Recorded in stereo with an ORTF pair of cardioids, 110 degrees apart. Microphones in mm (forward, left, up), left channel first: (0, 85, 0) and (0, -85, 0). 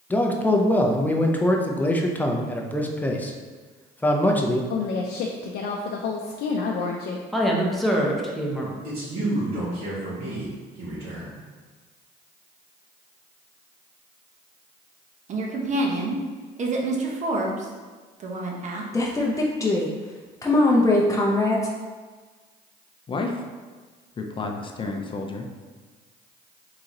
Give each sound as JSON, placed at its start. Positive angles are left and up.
{"t": 0.1, "sound": "a man speaking", "azimuth_deg": 10, "distance_m": 0.6}
{"t": 4.7, "sound": "a woman speaking", "azimuth_deg": 70, "distance_m": 0.5}
{"t": 7.3, "sound": "a woman speaking", "azimuth_deg": 0, "distance_m": 0.9}
{"t": 8.8, "sound": "a man speaking", "azimuth_deg": -60, "distance_m": 2.0}
{"t": 15.3, "sound": "a woman speaking", "azimuth_deg": -45, "distance_m": 1.0}
{"t": 18.9, "sound": "a woman speaking", "azimuth_deg": 20, "distance_m": 0.6}
{"t": 23.1, "sound": "a man speaking", "azimuth_deg": 30, "distance_m": 0.6}